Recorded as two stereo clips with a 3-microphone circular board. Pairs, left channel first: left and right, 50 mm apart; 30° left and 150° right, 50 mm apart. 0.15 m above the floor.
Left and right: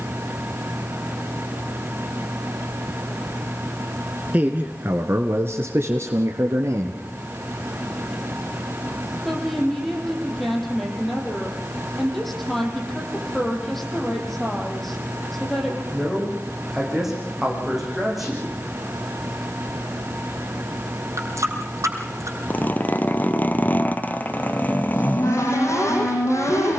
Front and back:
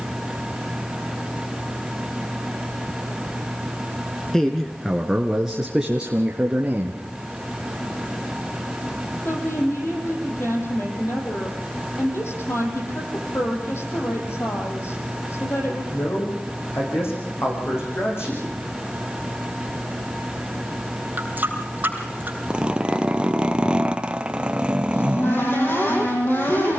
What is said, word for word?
Paige, however, was suspicious when he heard her name. So he immediately began to make another, and this time he cut the fur just the right size, so that it would... No, at this, I'll first grab you.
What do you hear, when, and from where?
4.3 s a man speaking: 45° right, 1.8 m; by 7.0 s 85° right, 3 m
9.2 s a woman speaking: 5° left, 6.5 m
15.9 s a man speaking: 5° right, 9 m
21.2 s a running tap: 95° right, 3.5 m
22.5 s a zipper: 145° left, 1.0 m
24.9 s a cupboard door: 75° left, 8 m